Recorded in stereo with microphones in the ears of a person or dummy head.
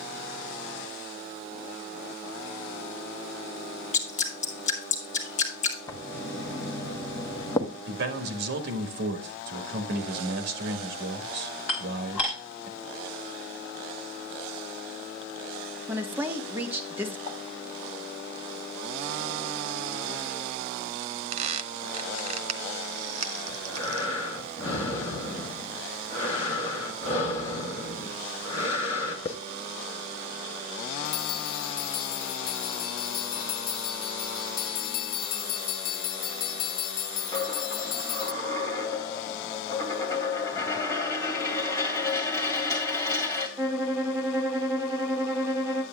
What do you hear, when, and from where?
3.9 s dripping: 40° left (ahead or behind), 1.5 m
5.9 s writing: 20° left (ahead or behind), 1.4 m
7.9 s a man speaking: 65° right (ahead or behind), 1.4 m
11.7 s dishes clattering: 40° left (ahead or behind), 3.5 m
15.9 s a woman speaking: 5° right (ahead or behind), 1.0 m
17.3 s a pop: 40° left (ahead or behind), 2.5 m
20.9 s a squeak: 45° right (ahead or behind), 0.6 m
23.5 s breathing: 35° left (ahead or behind), 2 m
29.2 s a hiss: 35° left (ahead or behind), 1.0 m
31.1 s a bell: 65° left (ahead or behind), 0.6 m
37.3 s a dropped coin: 20° left (ahead or behind), 2 m
43.6 s a violin: 10° right (ahead or behind), 1.1 m